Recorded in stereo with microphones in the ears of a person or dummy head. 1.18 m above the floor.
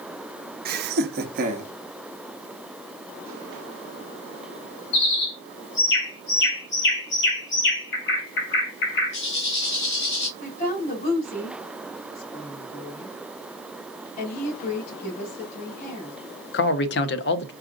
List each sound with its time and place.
0.7 s laughter: 45° right (ahead or behind), 0.7 m; by 1.7 s 40° right (ahead or behind), 0.8 m
4.9 s a bird: 60° left (ahead or behind), 1.3 m
10.4 s a woman speaking: 35° left (ahead or behind), 2.5 m
16.5 s a man speaking: 50° left (ahead or behind), 0.5 m